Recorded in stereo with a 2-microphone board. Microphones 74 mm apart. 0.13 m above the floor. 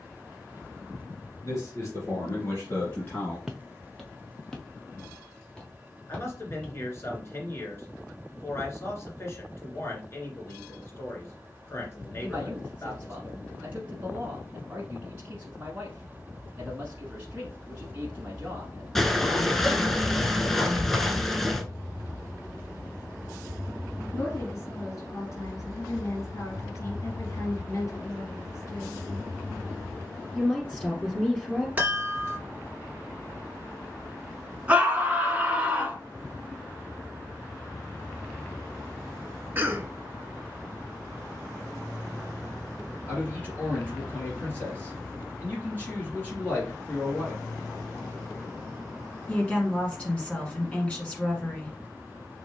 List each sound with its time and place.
1.4 s a man speaking: 45° left (ahead or behind), 2.5 m; by 3.4 s 20° left (ahead or behind), 1.7 m
3.5 s footsteps: 5° right (ahead or behind), 0.7 m; by 6.7 s 15° left (ahead or behind), 2.5 m
6.1 s a man speaking: 35° left (ahead or behind), 2.0 m
12.2 s a man speaking: 25° right (ahead or behind), 1.1 m
18.9 s breathing: 5° left (ahead or behind), 0.6 m
24.1 s a woman speaking: 45° left (ahead or behind), 2 m
30.3 s a woman speaking: 15° left (ahead or behind), 1.2 m
31.8 s a chime: 25° right (ahead or behind), 1.5 m
34.7 s a scream: 20° right (ahead or behind), 1.4 m
39.5 s a cough: 30° right (ahead or behind), 1.2 m
43.1 s a man speaking: 25° left (ahead or behind), 3 m
49.3 s a woman speaking: 15° left (ahead or behind), 1.5 m